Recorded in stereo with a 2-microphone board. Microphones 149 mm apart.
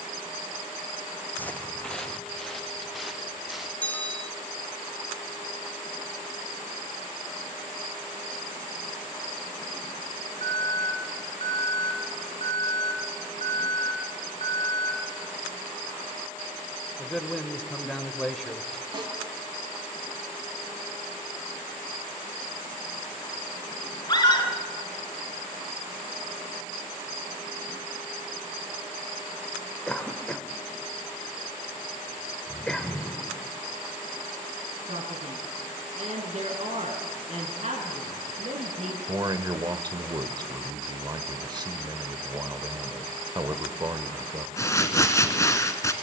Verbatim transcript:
A good wind has come down the glacier. And there are, and have been, many people. Or in your walks in the woods where you'd be likely to see many of the wild animals, however far you may go.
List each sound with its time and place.
1.4 s footsteps: 15° left (ahead or behind), 0.8 m; by 3.7 s centre (ahead or behind), 3 m
3.8 s a bell: 10° left (ahead or behind), 0.8 m
10.4 s an alarm: 45° left (ahead or behind), 2.5 m
17.0 s a man speaking: centre (ahead or behind), 1.0 m
18.9 s a snare drum: 30° right (ahead or behind), 3 m
24.1 s a scream: 30° left (ahead or behind), 5 m
29.9 s a cough: 5° left (ahead or behind), 0.9 m
34.9 s a man speaking: 50° right (ahead or behind), 3.5 m
39.1 s a man speaking: 30° right (ahead or behind), 1.1 m
44.6 s crumpling: 20° left (ahead or behind), 1.3 m